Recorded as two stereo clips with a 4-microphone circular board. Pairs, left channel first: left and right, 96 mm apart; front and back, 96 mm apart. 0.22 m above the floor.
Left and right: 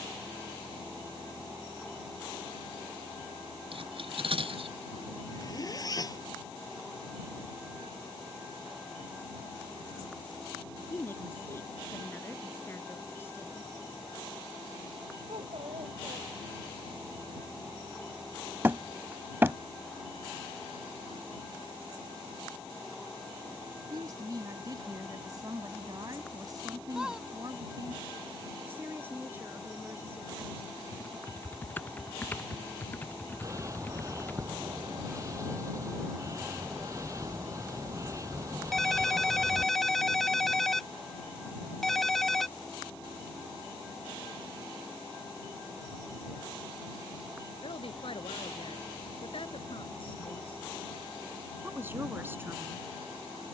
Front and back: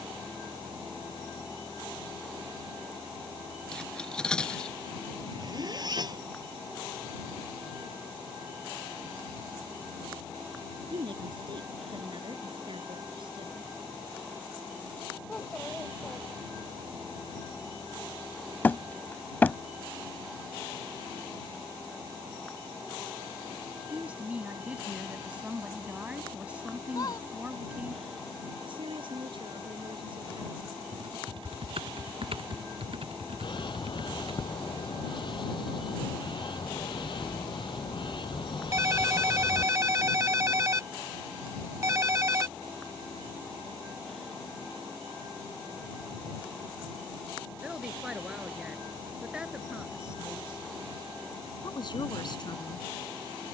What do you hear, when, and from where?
3.7 s cutlery clinking: 80° right
5.3 s a zipper: 140° left
10.9 s a woman speaking: 155° left
15.3 s a child speaking: 80° right
18.6 s hammering: 50° right
23.9 s a woman speaking: 110° right
26.9 s a squeak: 10° right
28.6 s a woman speaking: 160° right
30.9 s typing on a keyboard: 160° left
33.4 s a bird: 35° right
38.7 s a ringtone: 170° left
47.6 s a woman speaking: 100° left
51.6 s a woman speaking: 25° right